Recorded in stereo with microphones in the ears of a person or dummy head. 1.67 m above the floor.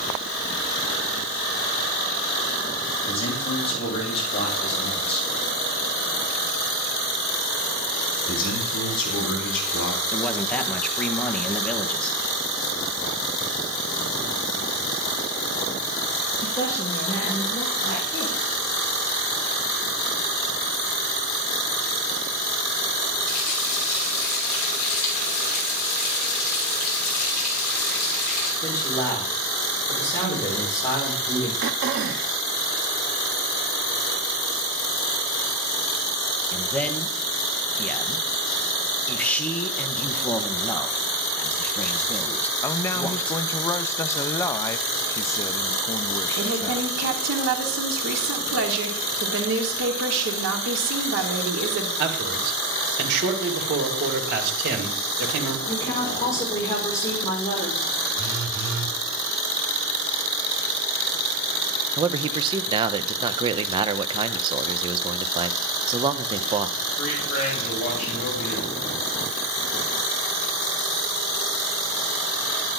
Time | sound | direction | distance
3.1 | a man speaking | 30° left (ahead or behind) | 7.5 m
8.3 | a man speaking | 70° left (ahead or behind) | 4.5 m
10.1 | a man speaking | 5° left (ahead or behind) | 1.4 m
16.4 | a woman speaking | 20° left (ahead or behind) | 3.5 m
23.3 | a running tap | 45° left (ahead or behind) | 4.5 m
28.6 | a man speaking | 15° left (ahead or behind) | 5.5 m
31.6 | throat clearing | 50° right (ahead or behind) | 0.8 m
36.5 | a man speaking | 5° left (ahead or behind) | 1.3 m
42.6 | a man speaking | 20° left (ahead or behind) | 0.5 m
46.4 | a woman speaking | 60° right (ahead or behind) | 2 m
52.0 | a man speaking | 60° right (ahead or behind) | 2.5 m
55.7 | a woman speaking | 15° left (ahead or behind) | 6 m
58.1 | a phone buzzing | 70° right (ahead or behind) | 2 m
62.0 | a man speaking | 30° right (ahead or behind) | 0.6 m
67.0 | a man speaking | 30° left (ahead or behind) | 7.5 m